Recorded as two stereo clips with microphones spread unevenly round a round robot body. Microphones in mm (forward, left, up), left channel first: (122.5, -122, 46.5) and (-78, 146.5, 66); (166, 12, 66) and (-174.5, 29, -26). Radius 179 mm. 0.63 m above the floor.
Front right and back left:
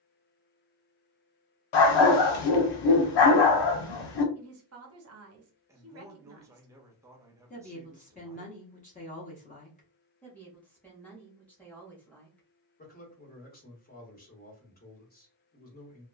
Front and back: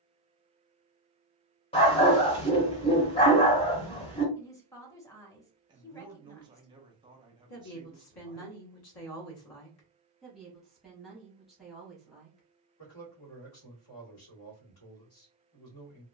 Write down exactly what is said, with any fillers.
In his father's eyes, he And Lord knows I recognized never thought I'd have They'll to be see able to this spend tonight. money, which they always like. They'll be able to spend money, which they always like. Recollect what our excellent father so often told us. It was no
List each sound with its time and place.
1.7 s a dog barking: 75° right, 0.6 m
4.3 s a woman speaking: 90° left, 0.9 m
5.7 s a man speaking: 155° right, 0.7 m
7.5 s a woman speaking: 5° left, 1.1 m
10.2 s a woman speaking: 125° right, 1.1 m
12.8 s a man speaking: 5° right, 1.4 m